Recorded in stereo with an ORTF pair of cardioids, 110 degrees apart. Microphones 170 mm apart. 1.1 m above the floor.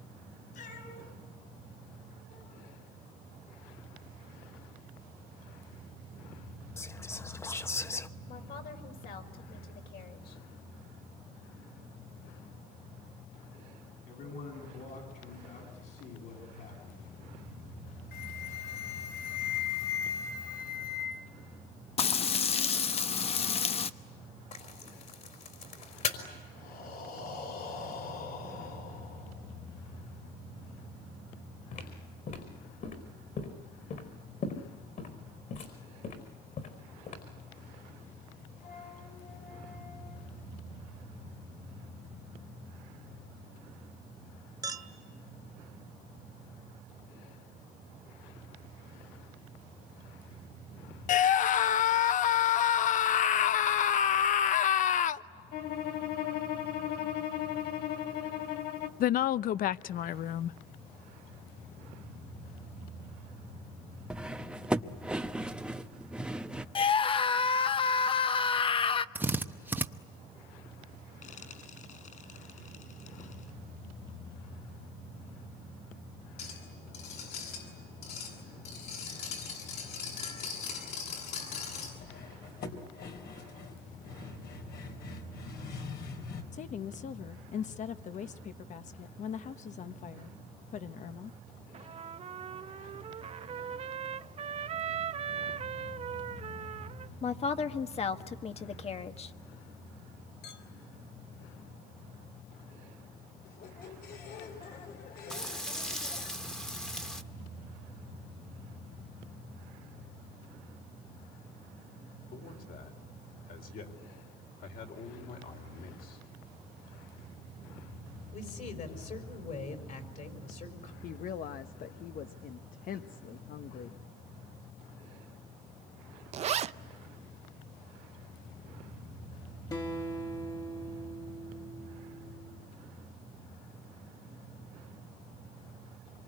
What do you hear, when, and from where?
0.5 s a cat meowing: 55° left, 6 m; by 2.6 s 60° left, 8.5 m
6.8 s whispering: 15° left, 1.2 m
8.3 s a woman speaking: 65° left, 5 m
14.1 s a man speaking: 70° left, 9.5 m
18.1 s a flute: 65° left, 3 m
22.0 s frying: 35° left, 0.9 m
24.5 s frying: 50° left, 4.5 m
26.6 s breathing: 65° left, 9 m
31.7 s footsteps: 55° left, 5 m
38.6 s a flute: 65° left, 8 m
44.6 s a clink: 25° right, 1.9 m
51.1 s a scream: 50° left, 0.8 m
55.5 s a violin: 65° left, 2 m
59.0 s a woman speaking: 55° left, 0.6 m
64.1 s cutlery clinking: 5° right, 0.8 m
66.8 s a scream: 30° left, 0.9 m
69.2 s a drill: 10° right, 1.0 m
71.2 s frying: 50° left, 5 m
76.4 s a clink: 70° left, 9 m
82.0 s cutlery clinking: 70° left, 4 m
86.5 s a woman speaking: 45° left, 1.2 m
91.7 s a trumpet: 40° right, 0.7 m
97.2 s a woman speaking: 35° left, 1.4 m
100.4 s a clink: 65° left, 2.5 m
103.5 s a squeak: 60° left, 3 m
105.3 s frying: 5° left, 1.5 m
112.3 s a man speaking: 60° left, 4.5 m
118.3 s a man speaking: 50° left, 5 m
121.0 s a woman speaking: 55° left, 1.1 m
126.3 s a zipper: 40° right, 0.5 m
129.7 s a guitar: 25° left, 2.5 m